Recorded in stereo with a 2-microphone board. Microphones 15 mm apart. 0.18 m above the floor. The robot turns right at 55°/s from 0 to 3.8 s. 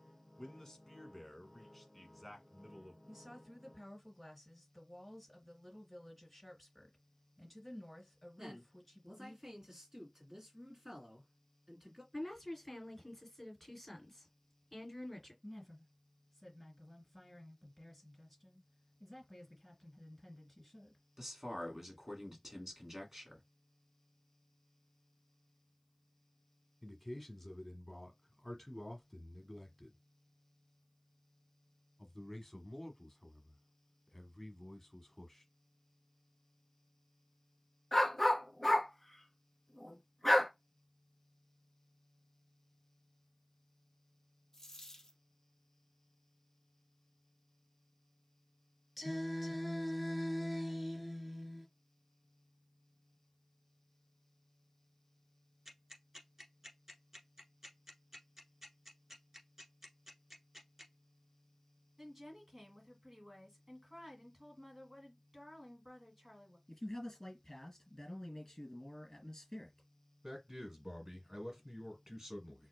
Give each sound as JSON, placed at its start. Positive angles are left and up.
{"t": 0.4, "sound": "a man speaking", "azimuth_deg": 90, "distance_m": 1.3}
{"t": 3.1, "sound": "a woman speaking", "azimuth_deg": -45, "distance_m": 2.5}
{"t": 8.4, "sound": "a man speaking", "side_deg": -20, "distance_m": 1.8}
{"t": 12.1, "sound": "a woman speaking", "side_deg": 10, "distance_m": 2.5}
{"t": 15.4, "sound": "a woman speaking", "side_deg": -5, "distance_m": 2.5}
{"t": 21.2, "sound": "a man speaking", "side_deg": -30, "distance_m": 1.8}
{"t": 26.8, "sound": "a man speaking", "side_deg": 0, "distance_m": 1.3}
{"t": 32.0, "sound": "a man speaking", "side_deg": 20, "distance_m": 1.0}
{"t": 37.9, "sound": "a dog barking", "side_deg": 10, "distance_m": 1.0}
{"t": 44.5, "sound": "a dropped coin", "side_deg": 25, "distance_m": 1.7}
{"t": 49.0, "sound": "singing", "side_deg": -5, "distance_m": 2.5}
{"t": 55.6, "sound": "ticking", "side_deg": -25, "distance_m": 1.2}
{"t": 62.0, "sound": "a woman speaking", "side_deg": -25, "distance_m": 1.8}
{"t": 66.7, "sound": "a man speaking", "side_deg": 35, "distance_m": 2.5}
{"t": 70.2, "sound": "a man speaking", "side_deg": -40, "distance_m": 1.8}